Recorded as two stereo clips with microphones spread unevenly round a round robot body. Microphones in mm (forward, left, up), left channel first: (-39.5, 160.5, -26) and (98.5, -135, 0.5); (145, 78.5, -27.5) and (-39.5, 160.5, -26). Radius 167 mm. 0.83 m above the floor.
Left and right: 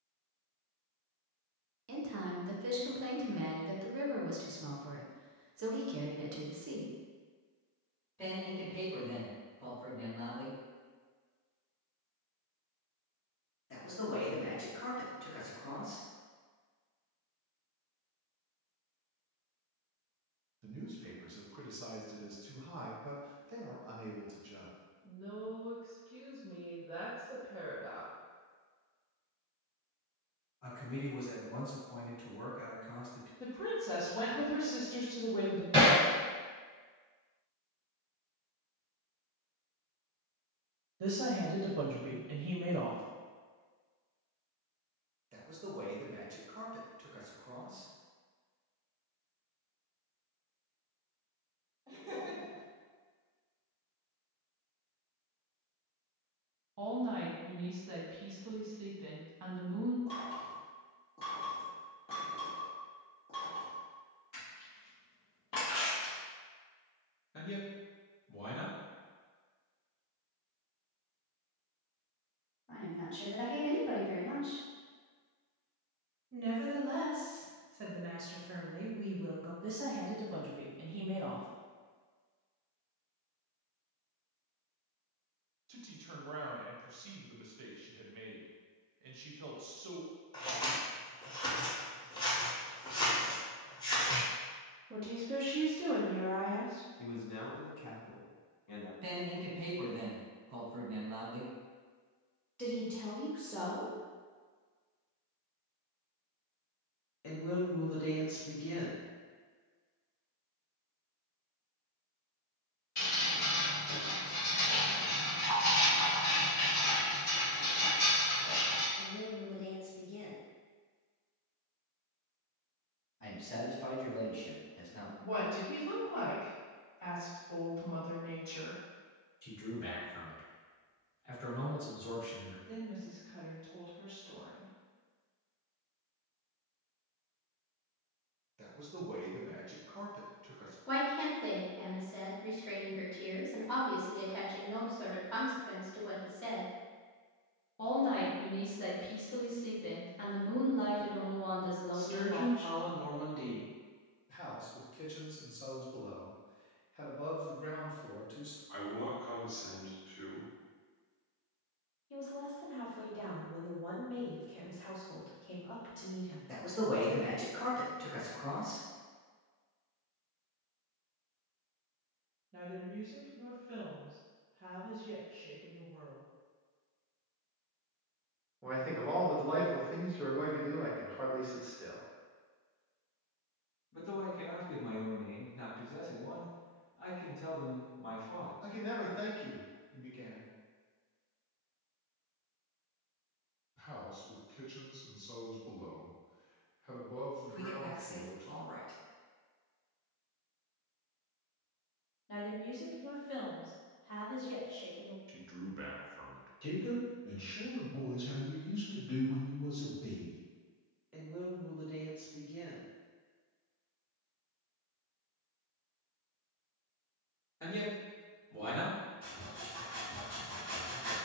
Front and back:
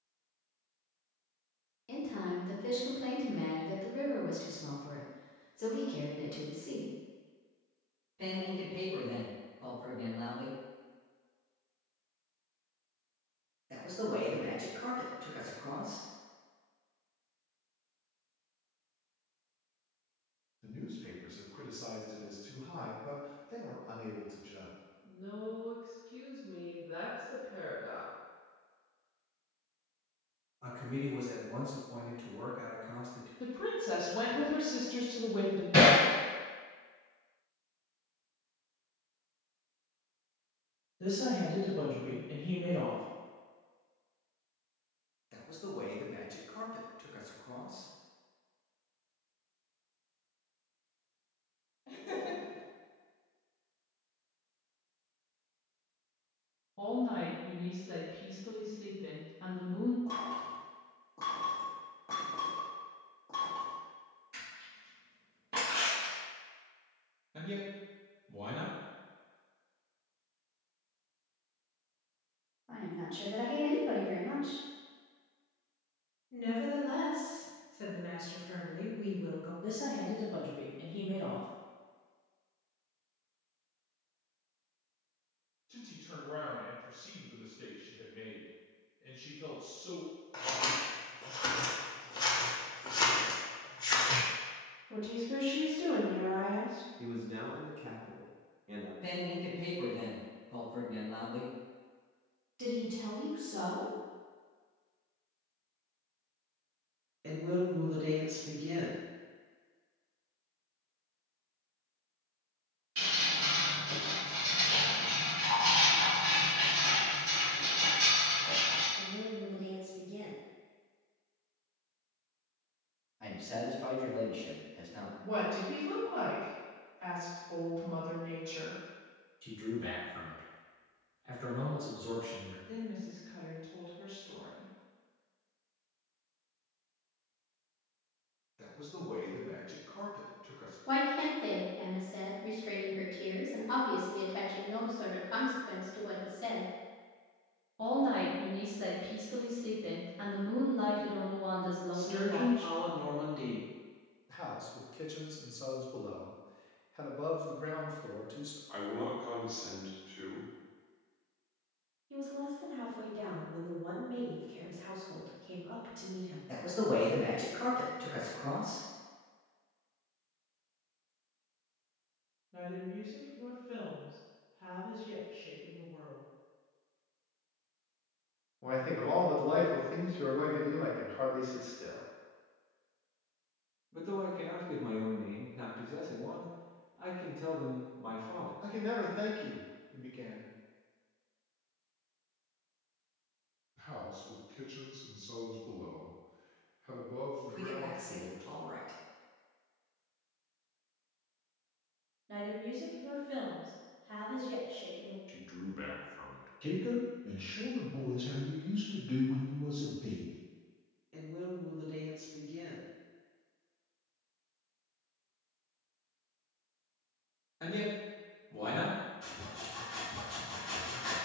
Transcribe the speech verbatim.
In time, the fish complained to Mag that the river was too small for it, so he carried it to the sea. Pen, ink, and paper, then, called Ferdinand loudly. That was the way the magic carpet took us across. The newspapers have criticized it as too high, but Penn are unable to judge. No, excuse me, that's a paradox. A committee was at once appointed to work out a constitution. The princess went with her sisters to the window. This I handed to Bungerby, and he made off. That was the way the magic carpet took us across. All night Eunice lay peacefully sleeping, and the moon. And yet, why not? I'm not sure that I gave anybody very much. Nevertheless, said the master firmly, we will go. This I handed to Bungerby, and he made off. Tinty turned round and perceived the mistake she had made, and she felt so... What do you suppose she's doing here? I asked. She was down in the Capitol, and I... Pen, ink, and paper, then, called Ferdinand loudly. Did he tell you so? And when will the dance begin? And when will the dance begin? I am satisfied your ladyship has now... What did he look like? Asked Old Mother Nature. She drew back from it. After a moment's absorption in her... Then Missus Cutter told her story. That was the way the magic carpet took us. Why can't they? Anna said, restraining her tears and obviously attaching no sort of consequence to what he said. All night Eunice lay peacefully sleeping, and the moon lighted on Wanda's lonely Sturgeon lodge. A la Normandie. The house, with kitchens and cellars below, had above the ground floor two... I will not condescend to... He was less than halfway down when the one maid of Carey's household came up to meet him. That was the way the magic carpet took us across. Neither music nor films have as yet shaken the world. When I think of all the delightful things you are going to do, I can hardly sit still. But though I cannot give my own name, not possessing one, I can tell them my father's. I can never thank you, he began. The house, with kitchens and cellars below, had above the we ground get back floor... safe, all right. Neither music nor films have as yet shaken the... She drew back from it. Take her and show the boys how you used to do when you was a baby. And when will the dance begin? And yet, why not?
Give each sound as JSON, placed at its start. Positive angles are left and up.
{"t": 1.9, "sound": "a woman speaking", "azimuth_deg": -35, "distance_m": 0.5}
{"t": 8.2, "sound": "a man speaking", "azimuth_deg": -175, "distance_m": 1.2}
{"t": 13.7, "sound": "a man speaking", "azimuth_deg": 140, "distance_m": 1.2}
{"t": 20.6, "sound": "a man speaking", "azimuth_deg": -50, "distance_m": 0.6}
{"t": 25.0, "sound": "a woman speaking", "azimuth_deg": -140, "distance_m": 1.1}
{"t": 30.6, "sound": "a man speaking", "azimuth_deg": 100, "distance_m": 1.7}
{"t": 33.4, "sound": "a woman speaking", "azimuth_deg": 40, "distance_m": 0.8}
{"t": 35.7, "sound": "hammering", "azimuth_deg": -140, "distance_m": 1.1}
{"t": 41.0, "sound": "a woman speaking", "azimuth_deg": -65, "distance_m": 0.5}
{"t": 45.3, "sound": "a man speaking", "azimuth_deg": 5, "distance_m": 0.6}
{"t": 51.9, "sound": "laughter", "azimuth_deg": 15, "distance_m": 0.7}
{"t": 56.8, "sound": "a woman speaking", "azimuth_deg": -95, "distance_m": 0.6}
{"t": 60.1, "sound": "knocking", "azimuth_deg": 50, "distance_m": 1.1}
{"t": 64.3, "sound": "crushing", "azimuth_deg": 125, "distance_m": 1.0}
{"t": 67.3, "sound": "a man speaking", "azimuth_deg": 125, "distance_m": 0.8}
{"t": 72.7, "sound": "a woman speaking", "azimuth_deg": 65, "distance_m": 1.8}
{"t": 76.3, "sound": "a woman speaking", "azimuth_deg": -20, "distance_m": 0.7}
{"t": 79.6, "sound": "a woman speaking", "azimuth_deg": -35, "distance_m": 0.9}
{"t": 85.7, "sound": "a man speaking", "azimuth_deg": -85, "distance_m": 0.5}
{"t": 90.3, "sound": "scissors", "azimuth_deg": 40, "distance_m": 0.6}
{"t": 94.9, "sound": "a woman speaking", "azimuth_deg": -130, "distance_m": 0.8}
{"t": 97.0, "sound": "a man speaking", "azimuth_deg": 105, "distance_m": 0.9}
{"t": 99.0, "sound": "a man speaking", "azimuth_deg": -100, "distance_m": 0.7}
{"t": 102.6, "sound": "a woman speaking", "azimuth_deg": -165, "distance_m": 0.6}
{"t": 107.2, "sound": "a woman speaking", "azimuth_deg": 125, "distance_m": 0.8}
{"t": 113.0, "sound": "dripping", "azimuth_deg": 160, "distance_m": 0.9}
{"t": 119.0, "sound": "a woman speaking", "azimuth_deg": 115, "distance_m": 0.7}
{"t": 123.2, "sound": "a man speaking", "azimuth_deg": 70, "distance_m": 1.8}
{"t": 125.2, "sound": "a woman speaking", "azimuth_deg": 135, "distance_m": 1.8}
{"t": 129.4, "sound": "a man speaking", "azimuth_deg": 95, "distance_m": 1.7}
{"t": 132.7, "sound": "a woman speaking", "azimuth_deg": 5, "distance_m": 1.0}
{"t": 138.6, "sound": "a man speaking", "azimuth_deg": -105, "distance_m": 0.5}
{"t": 140.9, "sound": "a woman speaking", "azimuth_deg": 35, "distance_m": 1.2}
{"t": 147.8, "sound": "a woman speaking", "azimuth_deg": 175, "distance_m": 0.8}
{"t": 151.9, "sound": "a woman speaking", "azimuth_deg": 70, "distance_m": 1.4}
{"t": 154.3, "sound": "a man speaking", "azimuth_deg": 50, "distance_m": 0.8}
{"t": 158.7, "sound": "a man speaking", "azimuth_deg": 70, "distance_m": 1.4}
{"t": 162.1, "sound": "a woman speaking", "azimuth_deg": 135, "distance_m": 1.2}
{"t": 166.5, "sound": "a man speaking", "azimuth_deg": 40, "distance_m": 0.8}
{"t": 172.5, "sound": "a woman speaking", "azimuth_deg": -125, "distance_m": 0.6}
{"t": 178.6, "sound": "a man speaking", "azimuth_deg": 25, "distance_m": 0.8}
{"t": 183.9, "sound": "a man speaking", "azimuth_deg": 80, "distance_m": 1.1}
{"t": 188.6, "sound": "a man speaking", "azimuth_deg": 75, "distance_m": 1.3}
{"t": 193.8, "sound": "a man speaking", "azimuth_deg": 150, "distance_m": 1.7}
{"t": 197.5, "sound": "a woman speaking", "azimuth_deg": 65, "distance_m": 1.7}
{"t": 202.3, "sound": "a woman speaking", "azimuth_deg": 125, "distance_m": 1.3}
{"t": 205.3, "sound": "a man speaking", "azimuth_deg": -10, "distance_m": 0.6}
{"t": 206.6, "sound": "a man speaking", "azimuth_deg": 55, "distance_m": 1.1}
{"t": 211.1, "sound": "a woman speaking", "azimuth_deg": -155, "distance_m": 0.6}
{"t": 217.6, "sound": "a man speaking", "azimuth_deg": 40, "distance_m": 1.3}
{"t": 219.2, "sound": "sawing", "azimuth_deg": 60, "distance_m": 1.5}